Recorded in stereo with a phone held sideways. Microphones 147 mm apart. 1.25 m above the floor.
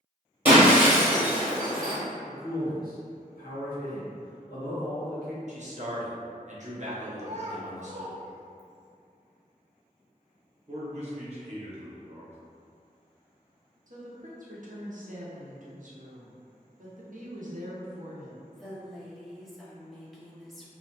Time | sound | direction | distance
0.5 | breaking glass | 15° right (ahead or behind) | 1.3 m
2.2 | a man speaking | 80° left | 1.2 m
5.5 | a man speaking | 55° right (ahead or behind) | 0.6 m
7.2 | a child speaking | 50° right (ahead or behind) | 0.5 m
10.7 | a man speaking | 45° right (ahead or behind) | 0.8 m
13.9 | a woman speaking | 60° right (ahead or behind) | 0.6 m
18.5 | a woman speaking | centre (ahead or behind) | 0.6 m